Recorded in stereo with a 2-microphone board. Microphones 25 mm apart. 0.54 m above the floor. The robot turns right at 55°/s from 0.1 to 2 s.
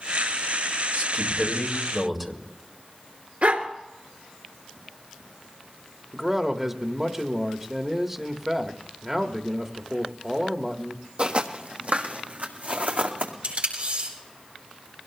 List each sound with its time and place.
0.9 s a man speaking: 60° right, 2 m; by 2.4 s 5° right, 2 m
3.4 s a dog barking: 75° right (ahead or behind), 2.5 m
6.1 s a man speaking: 20° right (ahead or behind), 1.1 m
11.2 s footsteps: 35° right (ahead or behind), 1.5 m; by 13.3 s 65° right (ahead or behind), 2.5 m
13.4 s tape being pulled: 55° right (ahead or behind), 6 m